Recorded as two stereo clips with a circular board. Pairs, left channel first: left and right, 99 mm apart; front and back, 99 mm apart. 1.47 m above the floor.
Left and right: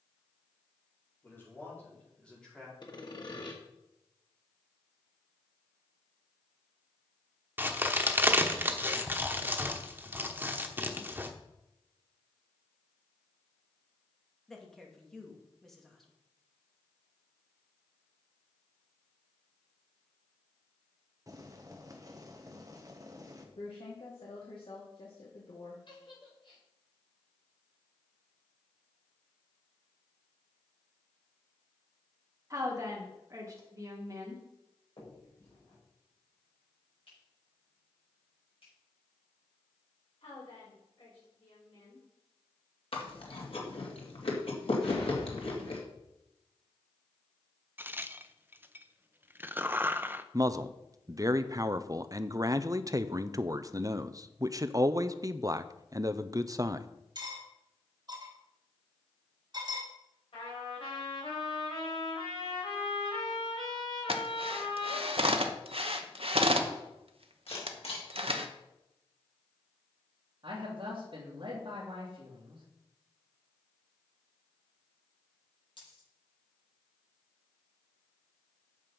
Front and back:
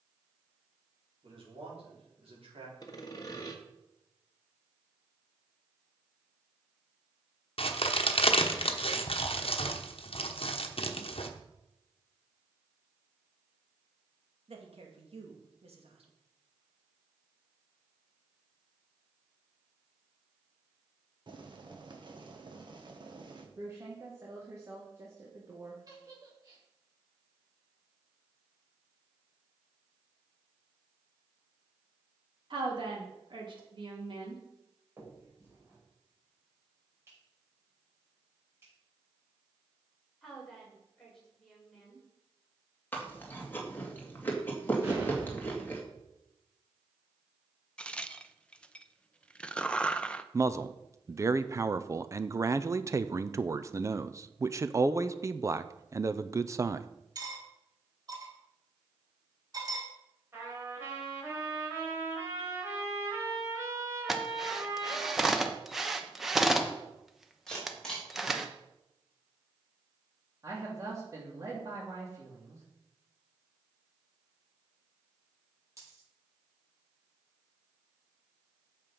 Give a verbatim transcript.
What is wanted is a trap game. That he cared for you, Missus Austen. Grushenka settled herself just at the door. How then? Urged the young man. How then? Urged the young man. Muzzle, very powerful and gradually tapering towards the nose, which should always be black and of a good size. I have thus been led by my feelings.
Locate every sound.
1.2 s a man speaking: 160° left, 4.5 m; by 2.7 s 175° left, 4.5 m
2.8 s sawing: 50° left, 1.6 m
7.6 s a crack: 20° right, 1.0 m
14.5 s a woman speaking: 175° left, 2 m
21.3 s boiling: 145° right, 1.4 m
23.6 s a woman speaking: 120° left, 2.0 m
25.9 s a giggle: 130° left, 5.5 m
32.5 s a woman speaking: 150° right, 3 m
35.0 s a finger snap: 115° left, 6 m
40.2 s a woman speaking: 85° left, 4.5 m
42.9 s chewing: 70° left, 2 m
44.8 s an explosion: 110° left, 4.5 m
47.8 s a crack: 60° right, 0.5 m
50.3 s a man speaking: 130° right, 0.5 m
57.1 s cutlery clinking: 135° right, 3 m
60.3 s a trumpet: 115° left, 6 m
64.1 s a drill: 95° right, 1.0 m
67.5 s a camera shutter: 85° left, 4.5 m
70.4 s a man speaking: 130° right, 3 m
75.8 s a dropped coin: 120° left, 6 m